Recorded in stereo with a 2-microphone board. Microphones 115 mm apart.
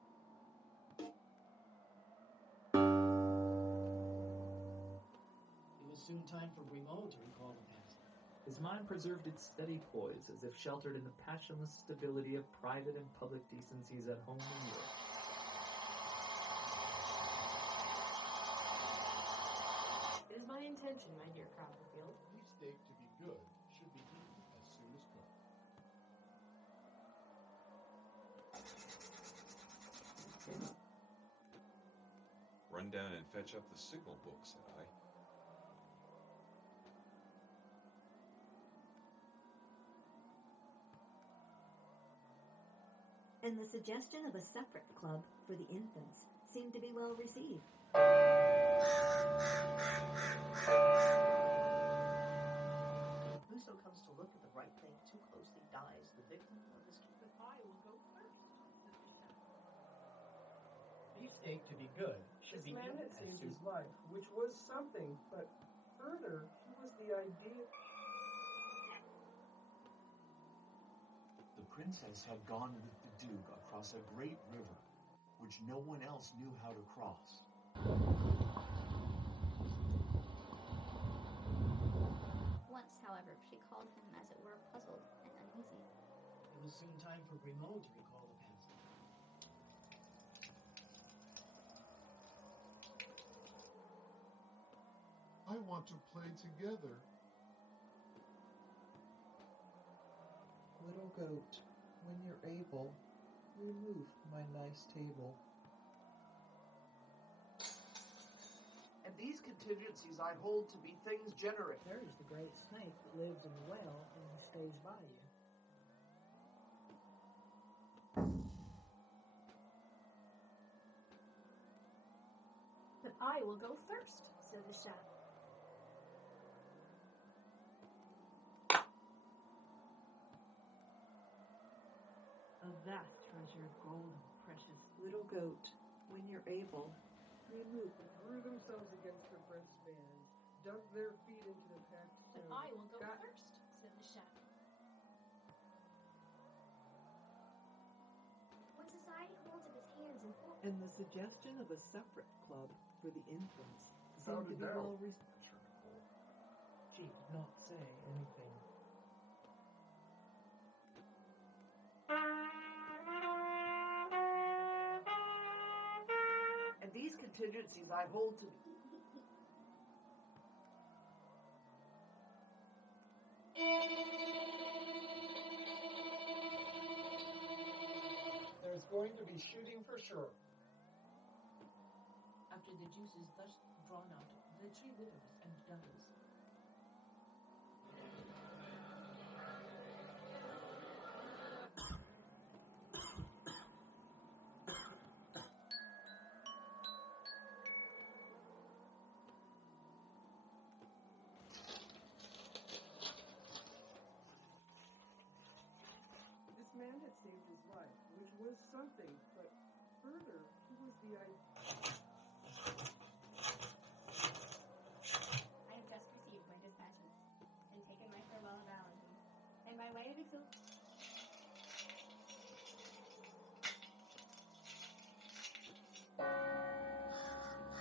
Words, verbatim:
It was soon time for Grimaud to recall the past. His mind preserved its steady poise, as if sheltered in the passionless stability of private and public decencies at home in Europe. It is my intention, my dear Copperfield. Any steak to be good should be eaten as soon as cooked. Run down and fetch up the signal book, said I. And the suggestion of a separate club for the infants seemed to be well received. Whoso comes to look at the right thing too closely dies the victim of his stupid pie will go first. Beefsteak to be good should this be man had saved his life, which was something, but further, he was the idea. The princess had gone with the Duke across a great river, which no one else knew how to cross. Once, however, she called him, as it were, puzzled and uneasy. It was soon time for Grimaud to recall the past. I want to play together. Little goat, when you're able, remove my nice table. And these contingencies I hold to be things generate. There is the great snake that lives in the well and stays by you. But I will go first, said the shaft. A vast treasure of gold and precious. Little goat, when you're able, remove. They threw themselves against her breastbands, dug their feet into the packed stone. But I will go got... first, said the shadow. When society holds up its hands and forth. And the suggestion of a separate club for the infants seemed to be well received. She did not say anything. These contingencies I hold to be. There's going to be shooting for sure. After the juice is thus drawn out, the tree withers and dies. This man had saved his life, which was something, but further, he was the idea. I have just received my dispatches and taken my farewell of Valentine, and by way of exil.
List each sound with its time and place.
1.0 s a snare drum: 40° left (ahead or behind), 0.9 m
2.7 s a guitar: 25° right (ahead or behind), 0.6 m
5.8 s a man speaking: 45° left (ahead or behind), 1.4 m
8.5 s a man speaking: 30° left (ahead or behind), 1.0 m
14.4 s a hair dryer: 35° right (ahead or behind), 0.8 m
20.3 s a woman speaking: 20° left (ahead or behind), 1.5 m
22.3 s a man speaking: 45° left (ahead or behind), 2.5 m
28.5 s tearing paper: 10° left (ahead or behind), 2.5 m
32.7 s a man speaking: 5° left (ahead or behind), 1.0 m
43.4 s a woman speaking: 20° left (ahead or behind), 0.8 m
47.9 s a bell: 10° left (ahead or behind), 1.0 m
53.5 s a man speaking: 35° left (ahead or behind), 2.5 m
57.2 s a woman speaking: 20° left (ahead or behind), 2.5 m
61.1 s a man speaking: 15° left (ahead or behind), 2.5 m
62.5 s a woman speaking: 30° left (ahead or behind), 2.5 m
67.7 s a squeak: 20° left (ahead or behind), 0.6 m
71.6 s a man speaking: 35° left (ahead or behind), 1.9 m
77.8 s a rattle: 45° right (ahead or behind), 0.5 m
82.7 s a woman speaking: 5° left (ahead or behind), 0.8 m
86.5 s a man speaking: 40° left (ahead or behind), 2.5 m
89.4 s dripping: 20° left (ahead or behind), 1.4 m
95.5 s a man speaking: 5° left (ahead or behind), 1.1 m
100.8 s a woman speaking: 25° right (ahead or behind), 1.1 m
107.6 s keys jangling: 40° left (ahead or behind), 0.8 m
109.0 s a woman speaking: 35° left (ahead or behind), 1.8 m
111.8 s a man speaking: 25° left (ahead or behind), 1.0 m
118.2 s an explosion: 5° left (ahead or behind), 0.8 m
123.0 s a woman speaking: 30° left (ahead or behind), 1.4 m
128.7 s a clap: 10° left (ahead or behind), 0.6 m
132.6 s a woman speaking: 15° right (ahead or behind), 1.0 m
135.0 s a woman speaking: 15° right (ahead or behind), 0.8 m
138.0 s a woman speaking: 15° right (ahead or behind), 0.9 m
142.3 s a woman speaking: 45° left (ahead or behind), 2.0 m
148.7 s a woman speaking: centre (ahead or behind), 1.8 m
150.6 s a woman speaking: 15° left (ahead or behind), 1.9 m
154.2 s a man speaking: 25° left (ahead or behind), 2 m
156.9 s a woman speaking: 20° left (ahead or behind), 1.5 m
162.1 s a trumpet: 80° left, 1.2 m
166.8 s a woman speaking: 25° left (ahead or behind), 1.7 m
168.6 s laughter: 5° left (ahead or behind), 2 m
173.6 s a violin: 50° right (ahead or behind), 0.9 m
178.6 s a woman speaking: 30° left (ahead or behind), 2.5 m
182.5 s a woman speaking: 40° left (ahead or behind), 1.8 m
187.8 s a microwave: 45° left (ahead or behind), 1.6 m
191.8 s a cough: 20° left (ahead or behind), 0.8 m
195.3 s a chime: 60° right (ahead or behind), 0.5 m
201.5 s footsteps: 35° left (ahead or behind), 0.8 m; by 206.3 s 25° left (ahead or behind), 2.5 m
206.6 s a woman speaking: 20° right (ahead or behind), 1.1 m
211.6 s scissors: 65° right (ahead or behind), 0.8 m
215.7 s a woman speaking: 25° left (ahead or behind), 2 m
220.5 s keys jangling: centre (ahead or behind), 1.5 m
226.2 s a bell: 55° left (ahead or behind), 1.0 m